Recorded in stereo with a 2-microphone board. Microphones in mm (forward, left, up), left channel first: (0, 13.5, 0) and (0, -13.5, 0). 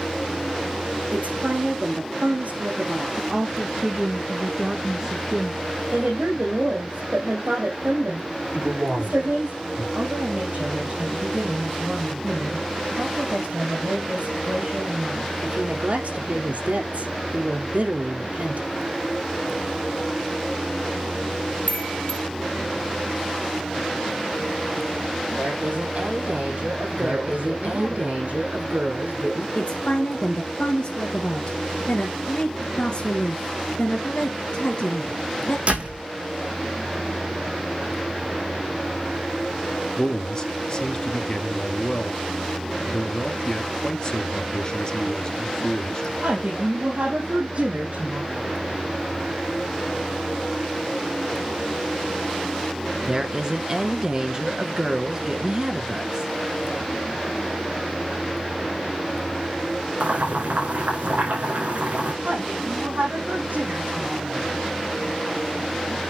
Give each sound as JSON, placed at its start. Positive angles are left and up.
{"t": 1.1, "sound": "a woman speaking", "side_deg": -80, "distance_m": 6.0}
{"t": 3.2, "sound": "a woman speaking", "side_deg": -20, "distance_m": 1.3}
{"t": 5.9, "sound": "a woman speaking", "side_deg": -70, "distance_m": 3.0}
{"t": 8.5, "sound": "a man speaking", "side_deg": -65, "distance_m": 6.0}
{"t": 9.9, "sound": "a woman speaking", "side_deg": -60, "distance_m": 6.5}
{"t": 15.4, "sound": "a woman speaking", "side_deg": -65, "distance_m": 2.5}
{"t": 21.7, "sound": "a chime", "side_deg": 65, "distance_m": 3.0}
{"t": 25.3, "sound": "a woman speaking", "side_deg": -60, "distance_m": 5.5}
{"t": 27.0, "sound": "a woman speaking", "side_deg": -75, "distance_m": 5.0}
{"t": 29.6, "sound": "a woman speaking", "side_deg": 45, "distance_m": 2.5}
{"t": 35.7, "sound": "a door slam", "side_deg": -55, "distance_m": 3.5}
{"t": 40.0, "sound": "a man speaking", "side_deg": 35, "distance_m": 1.4}
{"t": 46.2, "sound": "a woman speaking", "side_deg": -60, "distance_m": 3.5}
{"t": 53.0, "sound": "a woman speaking", "side_deg": -25, "distance_m": 1.5}
{"t": 60.0, "sound": "boiling", "side_deg": -75, "distance_m": 5.0}
{"t": 62.2, "sound": "a woman speaking", "side_deg": -70, "distance_m": 6.0}